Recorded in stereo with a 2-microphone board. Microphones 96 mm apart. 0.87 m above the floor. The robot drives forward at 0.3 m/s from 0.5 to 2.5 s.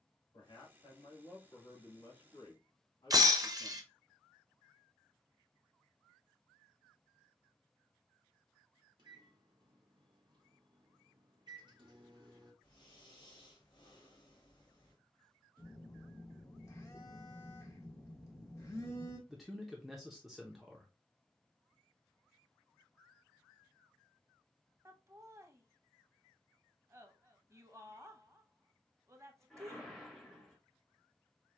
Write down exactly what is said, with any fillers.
Perhaps had my love for her been less great, I would have succumbed. The Tunic of Nessus the Centaur. A boy. Oh, you are? Well, that's good.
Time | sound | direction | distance
0.3 | a man speaking | 65° left (ahead or behind) | 2 m
3.1 | breaking glass | 40° right (ahead or behind) | 0.5 m
9.0 | a microwave | 50° right (ahead or behind) | 1.0 m
12.6 | breathing | 55° left (ahead or behind) | 2.5 m
15.6 | a phone buzzing | 30° left (ahead or behind) | 1.3 m
19.3 | a man speaking | centre (ahead or behind) | 0.6 m
24.9 | laughter | 30° right (ahead or behind) | 0.7 m
29.5 | a whoosh | centre (ahead or behind) | 1.1 m